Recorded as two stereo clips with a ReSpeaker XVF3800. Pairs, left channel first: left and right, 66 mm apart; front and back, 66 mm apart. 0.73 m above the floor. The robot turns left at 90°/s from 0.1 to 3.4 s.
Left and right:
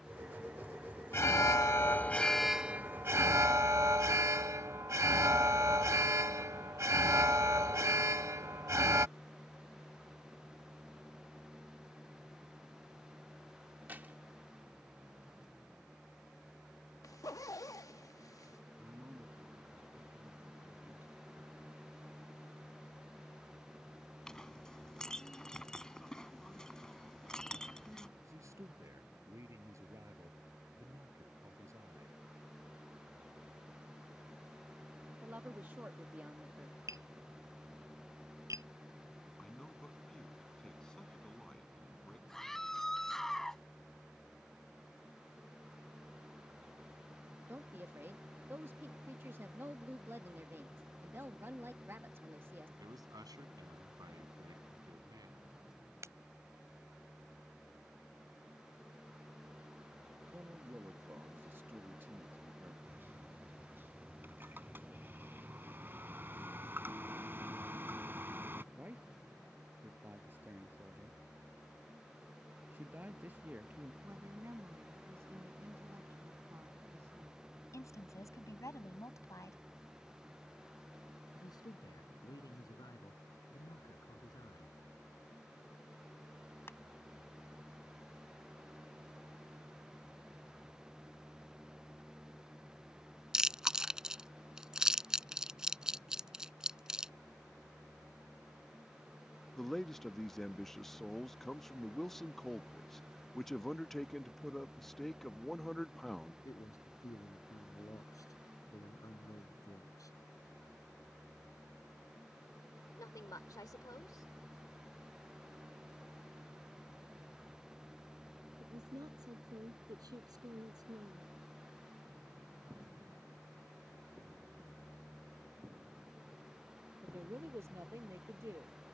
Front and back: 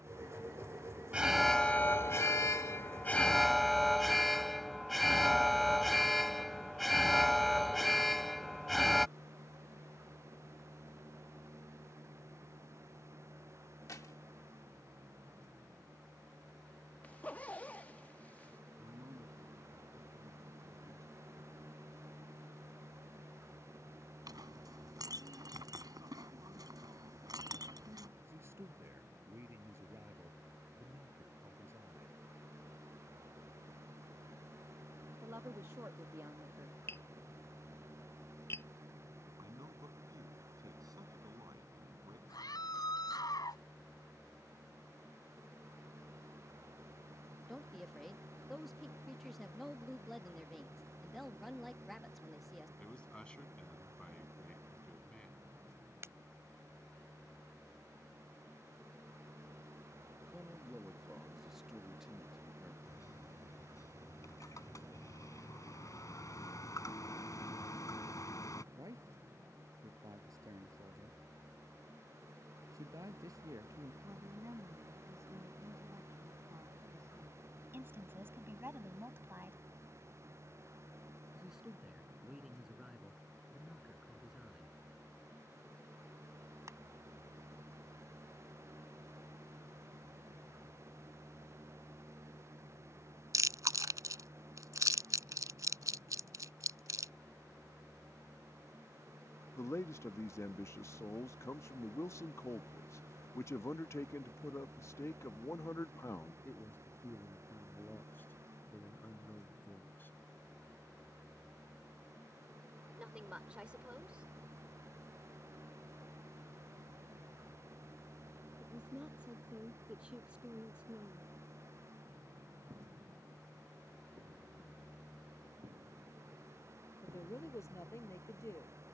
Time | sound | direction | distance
1.1 | an alarm | 115° left | ?
13.9 | keys jangling | 30° right | ?
17.0 | a zipper | 65° left | ?
18.8 | a man speaking | 150° right | ?
24.3 | a clink | 170° left | ?
28.2 | a man speaking | 130° right | ?
35.2 | a woman speaking | 145° right | ?
36.9 | tapping | 55° right | ?
39.4 | a man speaking | 165° left | ?
42.3 | a scream | 5° left | ?
47.5 | a woman speaking | 90° right | ?
52.8 | a man speaking | 75° right | ?
56.0 | breaking glass | 135° right | ?
60.3 | a man speaking | 100° right | ?
62.9 | a microwave | 35° right | ?
68.7 | a man speaking | 155° right | ?
74.0 | a woman speaking | 140° right | ?
77.7 | a woman speaking | 125° left | ?
81.3 | a man speaking | 100° left | ?
86.7 | crushing | 140° left | ?
93.3 | chewing | 170° right | ?
99.5 | a man speaking | 5° left | ?
106.5 | a man speaking | 60° left | ?
113.0 | a woman speaking | 110° left | ?
118.6 | a woman speaking | 105° right | ?
122.7 | footsteps | 155° right | ?
127.0 | a woman speaking | 45° right | ?